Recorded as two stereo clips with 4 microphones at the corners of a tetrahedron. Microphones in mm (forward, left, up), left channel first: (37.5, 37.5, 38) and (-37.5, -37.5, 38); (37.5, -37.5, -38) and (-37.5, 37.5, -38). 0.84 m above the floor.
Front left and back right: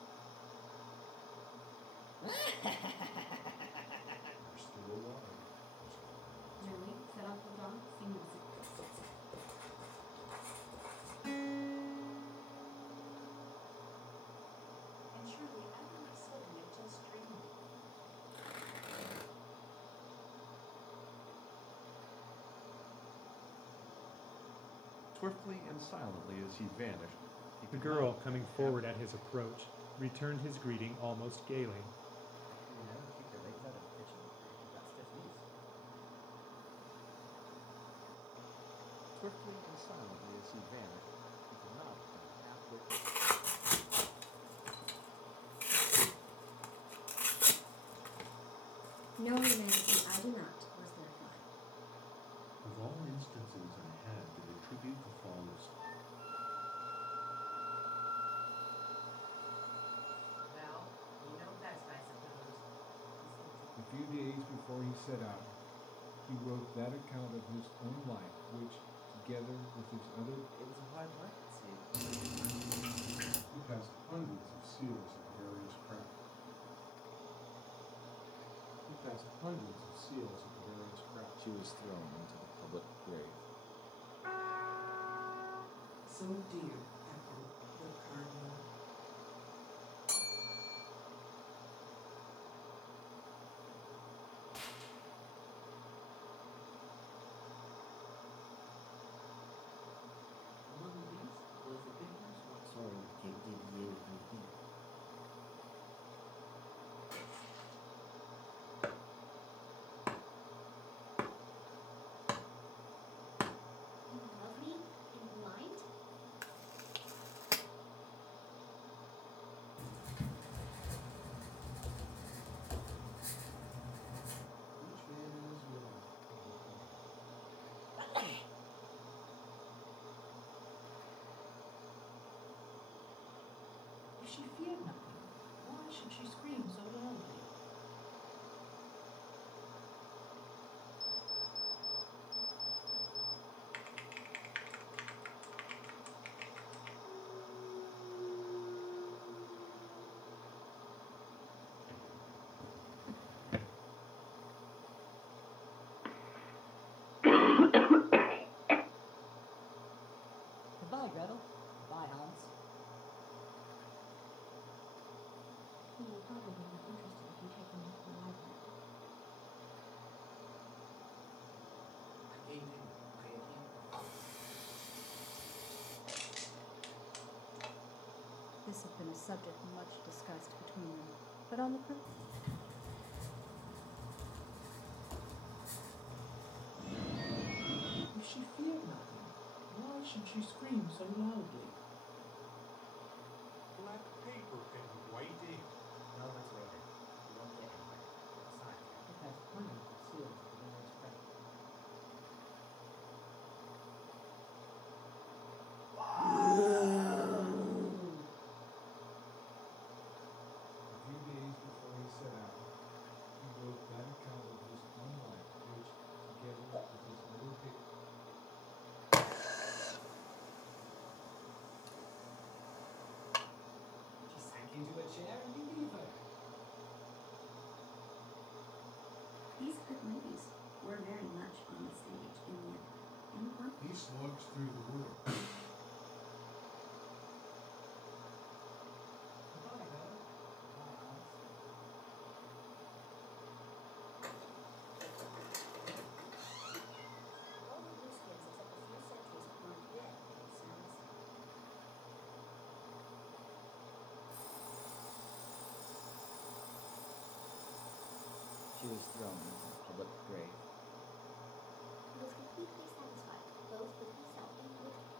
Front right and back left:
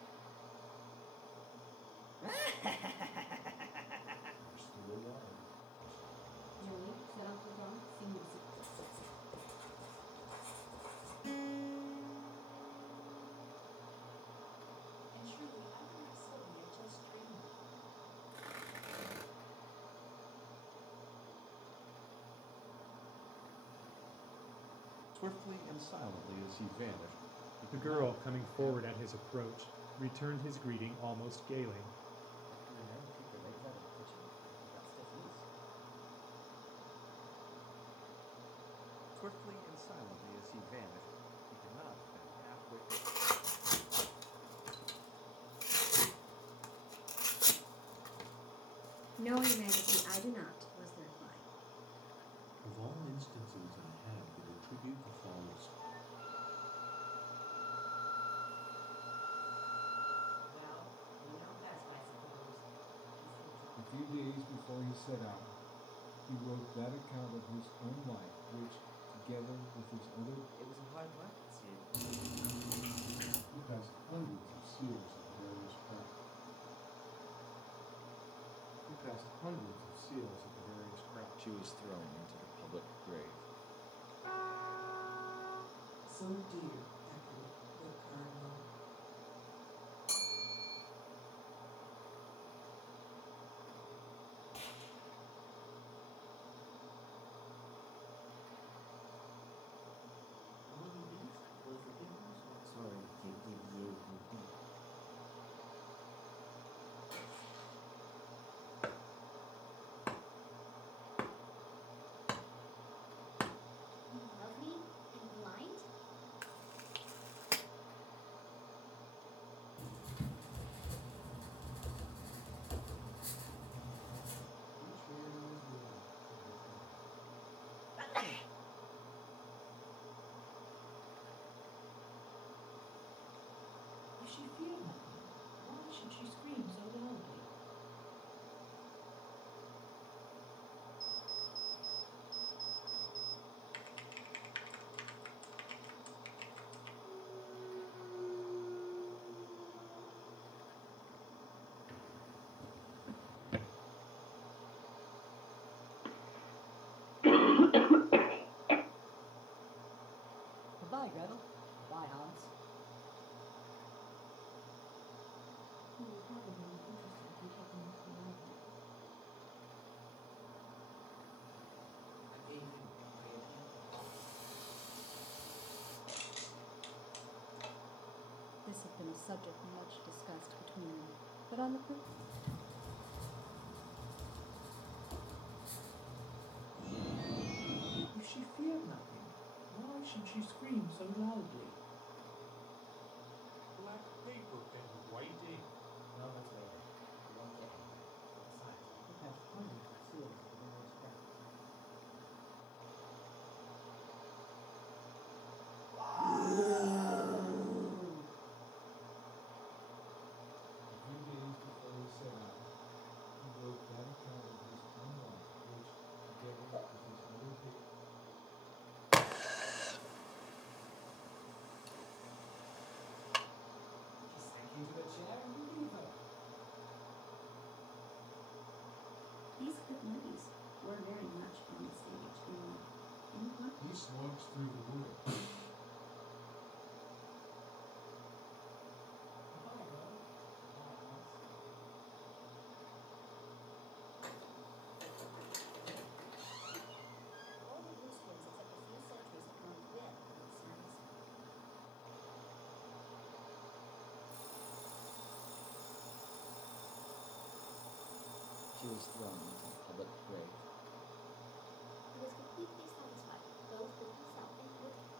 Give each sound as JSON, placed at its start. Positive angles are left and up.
{"t": 2.2, "sound": "laughter", "azimuth_deg": 70, "distance_m": 1.1}
{"t": 4.4, "sound": "a man speaking", "azimuth_deg": -45, "distance_m": 3.0}
{"t": 6.6, "sound": "a woman speaking", "azimuth_deg": -55, "distance_m": 5.5}
{"t": 8.5, "sound": "writing", "azimuth_deg": -65, "distance_m": 2.5}
{"t": 11.2, "sound": "a guitar", "azimuth_deg": -50, "distance_m": 6.0}
{"t": 15.1, "sound": "a woman speaking", "azimuth_deg": -15, "distance_m": 3.0}
{"t": 18.3, "sound": "tearing paper", "azimuth_deg": 80, "distance_m": 1.2}
{"t": 25.1, "sound": "a man speaking", "azimuth_deg": 120, "distance_m": 0.9}
{"t": 27.7, "sound": "a man speaking", "azimuth_deg": 165, "distance_m": 0.6}
{"t": 32.5, "sound": "a man speaking", "azimuth_deg": 155, "distance_m": 1.3}
{"t": 39.2, "sound": "a man speaking", "azimuth_deg": -170, "distance_m": 0.7}
{"t": 42.9, "sound": "tearing paper", "azimuth_deg": -20, "distance_m": 0.7}
{"t": 49.2, "sound": "a woman speaking", "azimuth_deg": 35, "distance_m": 1.3}
{"t": 52.6, "sound": "a man speaking", "azimuth_deg": 150, "distance_m": 1.4}
{"t": 55.8, "sound": "a flute", "azimuth_deg": -40, "distance_m": 6.5}
{"t": 60.5, "sound": "a woman speaking", "azimuth_deg": -50, "distance_m": 6.0}
{"t": 63.8, "sound": "a man speaking", "azimuth_deg": -25, "distance_m": 0.9}
{"t": 70.6, "sound": "a man speaking", "azimuth_deg": -155, "distance_m": 1.0}
{"t": 71.9, "sound": "dripping", "azimuth_deg": -50, "distance_m": 1.1}
{"t": 73.5, "sound": "a man speaking", "azimuth_deg": -40, "distance_m": 4.5}
{"t": 78.9, "sound": "a man speaking", "azimuth_deg": -115, "distance_m": 1.5}
{"t": 81.4, "sound": "a man speaking", "azimuth_deg": 55, "distance_m": 0.8}
{"t": 84.2, "sound": "a trumpet", "azimuth_deg": -75, "distance_m": 2.5}
{"t": 86.1, "sound": "a woman speaking", "azimuth_deg": -50, "distance_m": 3.0}
{"t": 90.1, "sound": "a bell", "azimuth_deg": -55, "distance_m": 4.5}
{"t": 94.5, "sound": "a gunshot", "azimuth_deg": -45, "distance_m": 0.7}
{"t": 100.7, "sound": "a man speaking", "azimuth_deg": -55, "distance_m": 3.0}
{"t": 102.7, "sound": "a man speaking", "azimuth_deg": 110, "distance_m": 1.1}
{"t": 107.1, "sound": "a splash", "azimuth_deg": -15, "distance_m": 3.0}
{"t": 108.8, "sound": "chopping", "azimuth_deg": -95, "distance_m": 1.1}
{"t": 114.1, "sound": "a woman speaking", "azimuth_deg": -120, "distance_m": 1.5}
{"t": 116.4, "sound": "chewing", "azimuth_deg": 180, "distance_m": 0.7}
{"t": 119.8, "sound": "writing", "azimuth_deg": -20, "distance_m": 3.0}
{"t": 124.8, "sound": "a man speaking", "azimuth_deg": -35, "distance_m": 2.5}
{"t": 128.0, "sound": "a sneeze", "azimuth_deg": -125, "distance_m": 0.6}
{"t": 134.2, "sound": "a woman speaking", "azimuth_deg": 130, "distance_m": 2.5}
{"t": 141.0, "sound": "an alarm clock", "azimuth_deg": 0, "distance_m": 1.0}
{"t": 143.7, "sound": "typing on a keyboard", "azimuth_deg": -65, "distance_m": 0.9}
{"t": 147.0, "sound": "a clunk", "azimuth_deg": 50, "distance_m": 1.3}
{"t": 152.6, "sound": "a drawer", "azimuth_deg": 175, "distance_m": 0.5}
{"t": 156.1, "sound": "a cough", "azimuth_deg": -40, "distance_m": 1.0}
{"t": 160.8, "sound": "a man speaking", "azimuth_deg": 85, "distance_m": 0.8}
{"t": 166.0, "sound": "a woman speaking", "azimuth_deg": -40, "distance_m": 6.5}
{"t": 172.3, "sound": "a man speaking", "azimuth_deg": 155, "distance_m": 2.0}
{"t": 173.9, "sound": "a running tap", "azimuth_deg": -40, "distance_m": 5.5}
{"t": 176.1, "sound": "crushing", "azimuth_deg": -40, "distance_m": 1.2}
{"t": 178.7, "sound": "a woman speaking", "azimuth_deg": 100, "distance_m": 0.8}
{"t": 182.1, "sound": "writing", "azimuth_deg": -20, "distance_m": 3.0}
{"t": 186.7, "sound": "a phone ringing", "azimuth_deg": -55, "distance_m": 6.5}
{"t": 188.1, "sound": "a woman speaking", "azimuth_deg": 10, "distance_m": 1.7}
{"t": 193.7, "sound": "a man speaking", "azimuth_deg": 110, "distance_m": 2.0}
{"t": 196.1, "sound": "a man speaking", "azimuth_deg": -25, "distance_m": 3.5}
{"t": 199.1, "sound": "a man speaking", "azimuth_deg": -50, "distance_m": 0.8}
{"t": 205.9, "sound": "a scream", "azimuth_deg": 155, "distance_m": 1.0}
{"t": 210.9, "sound": "a man speaking", "azimuth_deg": -45, "distance_m": 3.0}
{"t": 216.7, "sound": "a pop", "azimuth_deg": -50, "distance_m": 5.0}
{"t": 219.1, "sound": "a crack", "azimuth_deg": 40, "distance_m": 0.6}
{"t": 224.3, "sound": "a man speaking", "azimuth_deg": -50, "distance_m": 3.5}
{"t": 229.6, "sound": "a woman speaking", "azimuth_deg": -40, "distance_m": 6.5}
{"t": 233.8, "sound": "a man speaking", "azimuth_deg": -30, "distance_m": 5.0}
{"t": 235.3, "sound": "a snare drum", "azimuth_deg": -35, "distance_m": 6.0}
{"t": 239.5, "sound": "a man speaking", "azimuth_deg": -55, "distance_m": 3.5}
{"t": 244.2, "sound": "a squeak", "azimuth_deg": -75, "distance_m": 2.0}
{"t": 247.7, "sound": "a woman speaking", "azimuth_deg": 110, "distance_m": 2.5}
{"t": 254.3, "sound": "an alarm clock", "azimuth_deg": -55, "distance_m": 3.5}
{"t": 258.8, "sound": "a man speaking", "azimuth_deg": -25, "distance_m": 0.7}
{"t": 262.1, "sound": "a woman speaking", "azimuth_deg": -80, "distance_m": 1.9}